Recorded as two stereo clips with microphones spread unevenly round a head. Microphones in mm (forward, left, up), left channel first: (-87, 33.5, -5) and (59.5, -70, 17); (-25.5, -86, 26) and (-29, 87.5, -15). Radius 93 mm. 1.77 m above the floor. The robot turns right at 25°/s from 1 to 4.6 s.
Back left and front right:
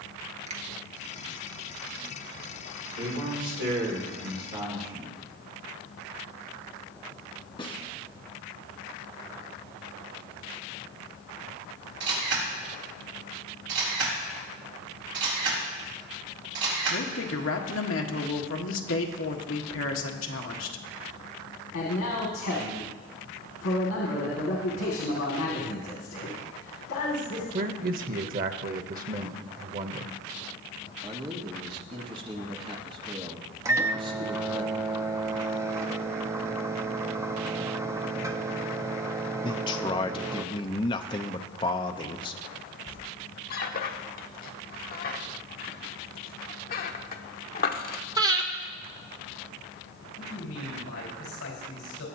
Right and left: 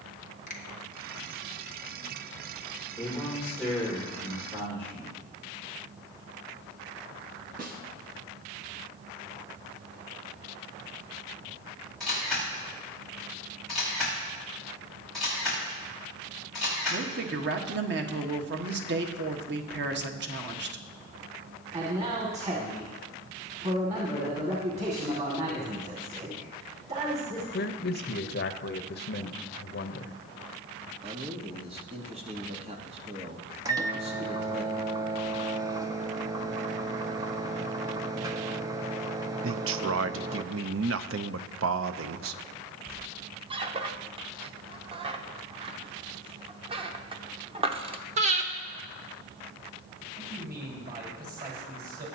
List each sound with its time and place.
0.5 s a finger snap: 70° right, 1.5 m
3.0 s a man speaking: 15° right, 2.5 m; by 5.1 s 25° left, 2.5 m
7.6 s a snare drum: 90° left, 1.3 m
12.0 s a camera shutter: straight ahead, 5 m
16.9 s a woman speaking: 120° left, 1.4 m
21.7 s a man speaking: 145° left, 2.5 m
27.5 s a man speaking: 70° right, 0.9 m
31.0 s a man speaking: 30° left, 1.3 m
33.6 s a microwave: 10° left, 0.6 m
39.4 s a man speaking: 75° left, 0.6 m
42.9 s a squeak: 150° left, 0.8 m
48.2 s breathing: 30° left, 0.9 m
50.1 s a man speaking: 125° left, 4.5 m